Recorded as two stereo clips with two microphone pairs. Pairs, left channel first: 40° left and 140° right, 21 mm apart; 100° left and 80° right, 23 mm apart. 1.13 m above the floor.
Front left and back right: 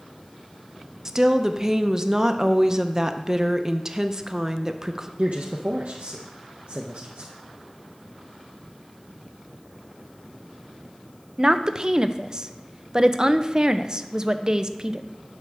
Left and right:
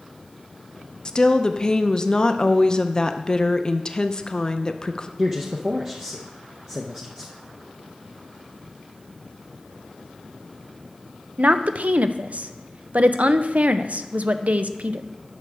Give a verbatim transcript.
Still, the pain was not always of that bitter, intense kind that precluded. You're just before us, you see, said Mister Sparrow. Not the pain of this, but its unfairness was what dazed Peter.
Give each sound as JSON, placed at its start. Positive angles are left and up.
{"t": 1.1, "sound": "a woman speaking", "azimuth_deg": 155, "distance_m": 0.6}
{"t": 5.2, "sound": "a man speaking", "azimuth_deg": -150, "distance_m": 0.6}
{"t": 11.4, "sound": "a woman speaking", "azimuth_deg": -90, "distance_m": 0.5}